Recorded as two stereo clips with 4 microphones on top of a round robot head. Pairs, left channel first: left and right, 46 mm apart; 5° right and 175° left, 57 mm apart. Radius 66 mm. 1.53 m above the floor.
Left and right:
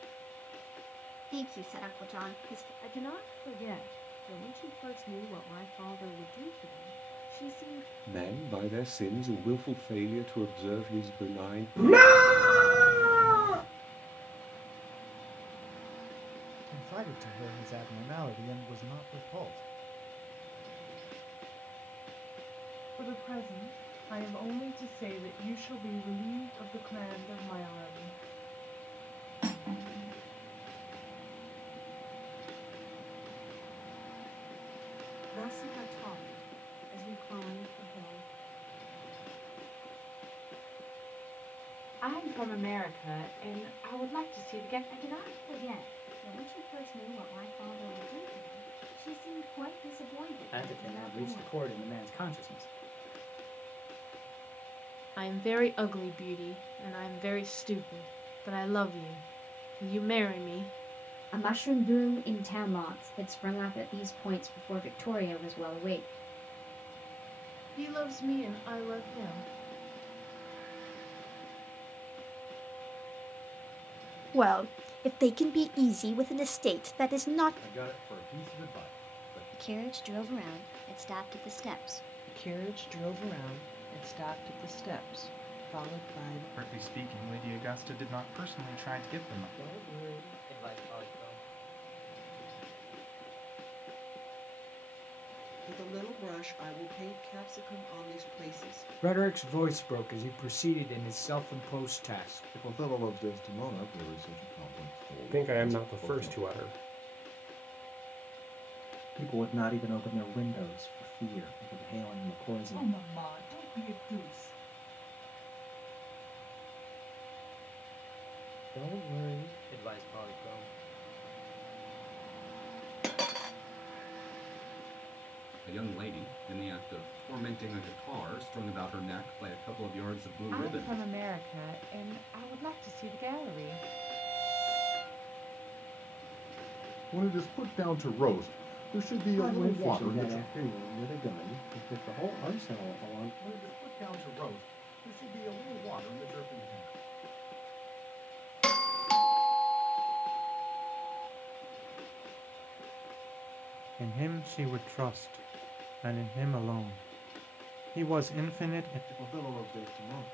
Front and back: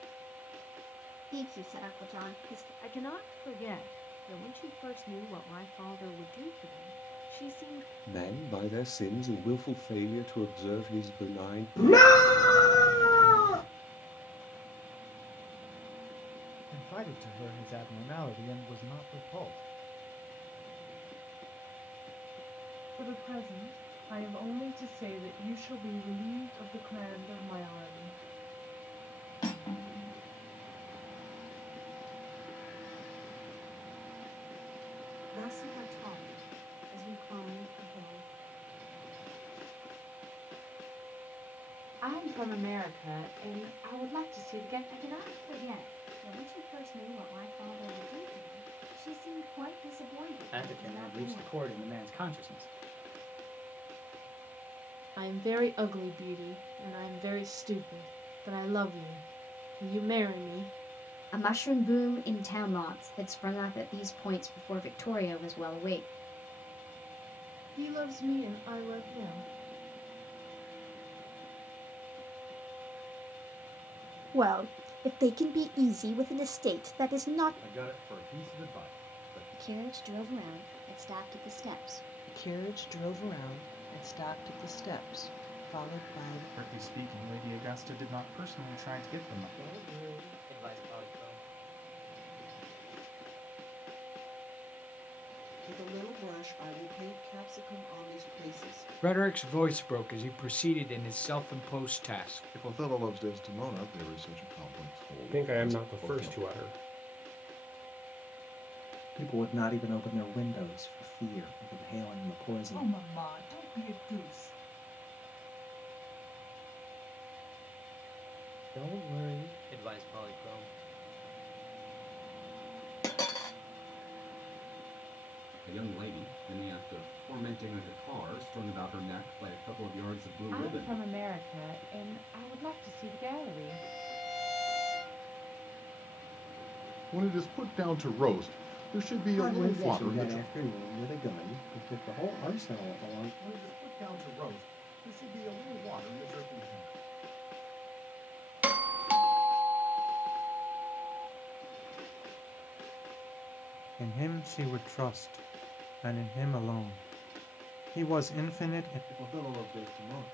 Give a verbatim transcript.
Thank you, said Uncle John. His I cannot forget that when she first knew what my father would do for them, she seemed. Men, by their sins and willful failure to observe his benign. Confided to her his abnormality and was not repulsed. For the present, I have only to say that you shall be relieved of the command of my army. Thus he had talked as we climbed the hill. I'm from America, and I would like to see it again. I cannot forget that when she first knew what my father would do to them, she seemed quite disappointed. Advocate had reached a chord in the man's consciousness. I am very ugly, Beauty, and I am very stupid, but I love you. Will you marry me? A mushroom boom in town lots had sprung up at these points before Victoria was well awake. He loves me and I love him. Well, if they can be easy with an estate that is not... I got it for a piece of advice. But... The carriage drove around and stopped at the steps. The carriage drove around and stopped at the steps, followed by... Correctly speaking, Lady Augusta did not personally try to get them. Don't worry, advised Polychrome. With a little brush, I will paint capsicum on these places. Frederick's voice broke as he proceeded in his self-imposed task. If Othello loves Desdemona, there is such a complex whole. I think I am not the first to utter. People would not even open their windows for fear of inhaling the poison. Oh, Mama, don't be a goose. Don't worry, advised Polychrome. A young lady, in the act of tormenting a guitar strung about her neck by a couple of yards of blue I'm ribbon. I'm from America, and I would like to see the gallery. When it is put down to roast, there should be a little water in the that afternoon with a gun and took the whole arsenal along. When it is put down to roast, there should be a little water in the dripping pan. In him she would trust, and in him alone. He was infinite. If Othello loves Desdemona,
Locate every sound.
1.3 s a woman speaking: 165° right, 1.9 m
2.8 s a woman speaking: 50° left, 0.8 m
8.1 s a man speaking: 20° right, 0.6 m
11.8 s a scream: 15° right, 1.5 m
16.7 s a man speaking: 70° right, 0.7 m
23.0 s a woman speaking: 130° left, 2 m
29.4 s cutlery clinking: 35° right, 1.4 m
35.3 s a woman speaking: 150° left, 2.5 m
42.0 s a woman speaking: 140° left, 2.5 m
44.9 s a woman speaking: 135° left, 2.5 m
50.5 s a man speaking: 120° left, 1.0 m
55.2 s a woman speaking: 160° left, 0.8 m
61.3 s a woman speaking: 35° left, 1.2 m
67.8 s a woman speaking: 175° right, 1.8 m
74.3 s a woman speaking: straight behind, 0.7 m
77.6 s a man speaking: 120° left, 0.9 m
79.5 s a woman speaking: 170° right, 0.7 m
82.3 s a woman speaking: 10° left, 0.7 m
86.6 s a man speaking: 145° right, 1.1 m
89.6 s a man speaking: 140° left, 2 m
95.7 s a woman speaking: 165° right, 2 m
99.0 s a man speaking: 65° left, 0.7 m
102.5 s a man speaking: 85° left, 0.7 m
105.3 s a man speaking: 125° right, 0.7 m
109.2 s a man speaking: 30° left, 1.2 m
112.7 s a woman speaking: 35° left, 2.5 m
118.8 s a man speaking: 105° left, 0.6 m
123.0 s a dropped coin: 5° right, 0.9 m
125.7 s a man speaking: 170° right, 2.5 m
130.5 s a woman speaking: 120° right, 0.8 m
133.7 s a violin: 130° left, 1.4 m
137.1 s a man speaking: 100° left, 0.7 m
139.4 s a man speaking: 30° left, 1.2 m
143.4 s a man speaking: 135° left, 2.5 m
148.6 s a doorbell: 145° left, 0.5 m
154.0 s a man speaking: 45° right, 0.6 m
159.1 s a man speaking: 160° left, 2 m